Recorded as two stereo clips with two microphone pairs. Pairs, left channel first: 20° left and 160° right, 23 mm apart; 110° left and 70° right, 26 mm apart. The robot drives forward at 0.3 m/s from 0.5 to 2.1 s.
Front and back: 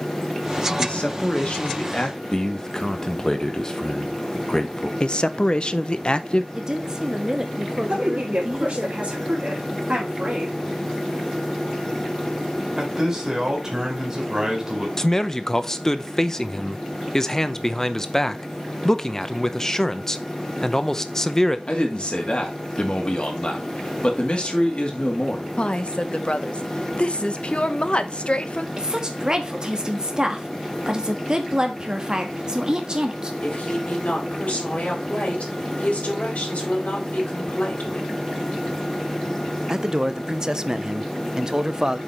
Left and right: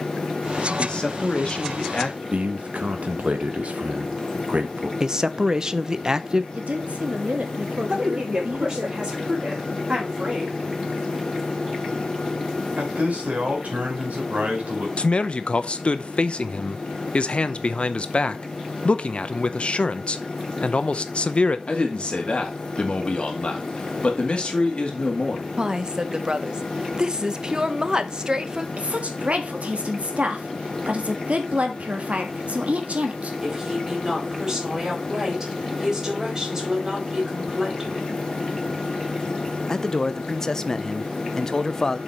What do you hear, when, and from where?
0.8 s a man speaking: 50° left, 1.8 m; by 2.2 s 65° left, 1.6 m
2.3 s a man speaking: 40° right, 1.1 m
5.0 s a man speaking: 5° right, 0.6 m
6.5 s a woman speaking: 95° right, 1.2 m
7.9 s a woman speaking: 125° right, 3 m
12.8 s a man speaking: 90° right, 4 m
15.0 s a man speaking: 80° left, 0.7 m
21.7 s a man speaking: 60° left, 2 m
25.6 s a woman speaking: 10° right, 0.9 m
28.8 s a woman speaking: 105° right, 1.6 m
33.4 s a woman speaking: straight ahead, 4 m
39.7 s a man speaking: 150° left, 0.5 m